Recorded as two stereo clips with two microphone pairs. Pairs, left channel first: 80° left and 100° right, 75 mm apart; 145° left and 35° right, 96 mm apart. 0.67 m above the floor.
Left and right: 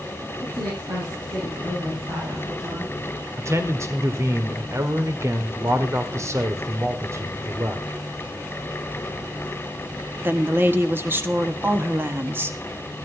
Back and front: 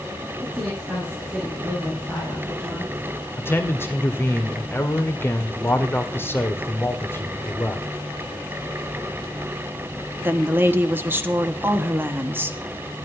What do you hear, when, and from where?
0.4 s a woman speaking: 110° right, 7 m; by 2.9 s 135° right, 6 m
3.4 s a man speaking: 150° right, 1.7 m
10.2 s a woman speaking: 80° right, 1.2 m